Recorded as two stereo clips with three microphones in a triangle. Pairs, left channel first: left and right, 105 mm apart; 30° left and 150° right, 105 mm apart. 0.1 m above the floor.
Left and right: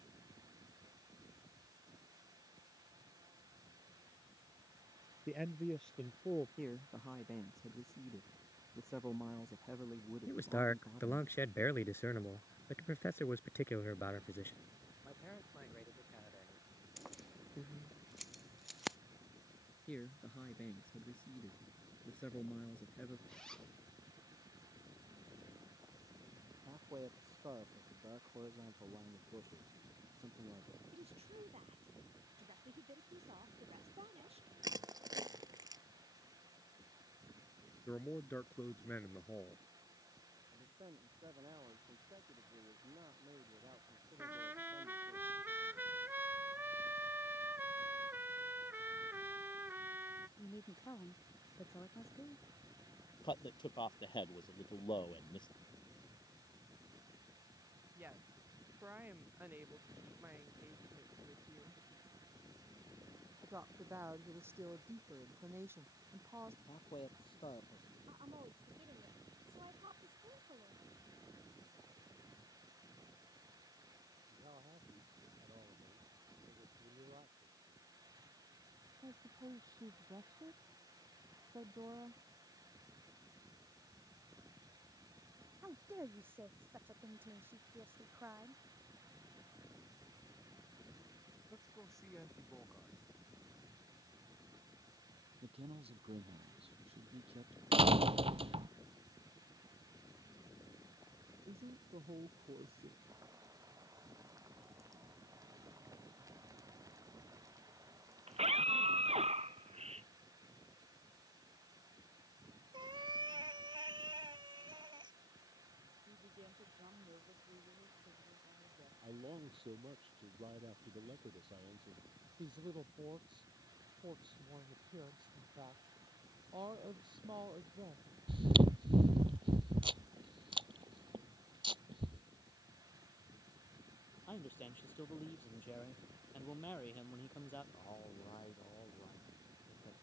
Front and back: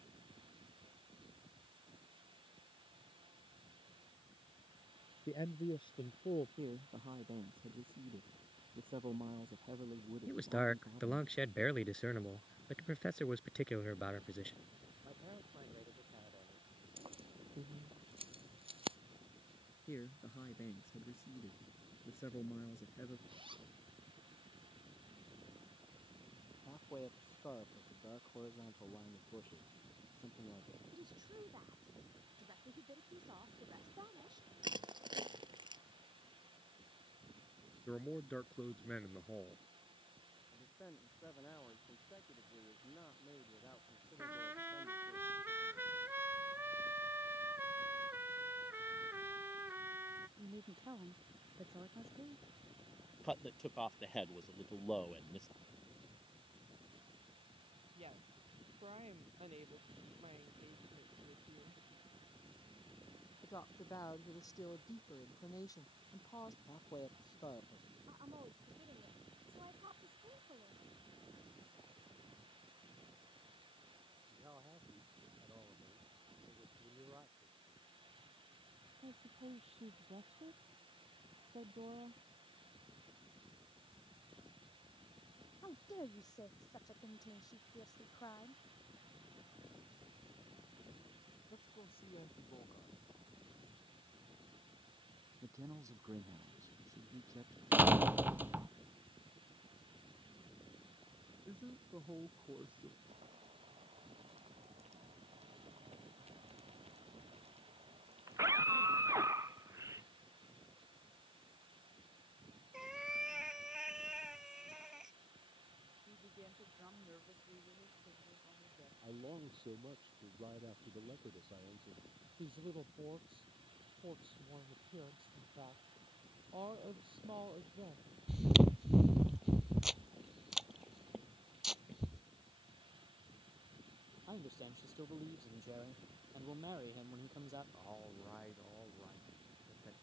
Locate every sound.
5.3 s a man speaking: 5° right; by 6.5 s 15° left
6.6 s a man speaking: 175° left
10.3 s a man speaking: 105° left
15.1 s a man speaking: 170° left
17.0 s keys jangling: straight behind
19.9 s a man speaking: 30° left
23.3 s a zipper: 175° left
26.6 s a man speaking: 40° right
30.9 s a woman speaking: 105° right
34.6 s crushing: 130° right
37.9 s a man speaking: 95° left
40.5 s a man speaking: 50° right
44.2 s a trumpet: 125° right
50.4 s a woman speaking: 150° left
53.2 s a man speaking: 115° left
58.0 s a woman speaking: 160° right
63.4 s a woman speaking: 25° right
66.7 s a man speaking: 70° left
68.1 s a woman speaking: 120° right
74.3 s a man speaking: 85° right
79.0 s a woman speaking: 145° right
85.6 s a woman speaking: 20° right
91.5 s a man speaking: 5° left
95.4 s a man speaking: 95° right
97.7 s a door slam: 80° right
101.5 s a woman speaking: 75° right
103.1 s boiling: 150° right
108.3 s a scream: 90° right
112.7 s a cat meowing: 70° right
116.1 s a woman speaking: 80° right
119.0 s a man speaking: 115° right
122.4 s a man speaking: 125° right
128.3 s chewing: 65° right
134.3 s a man speaking: 160° left
137.7 s a man speaking: 120° left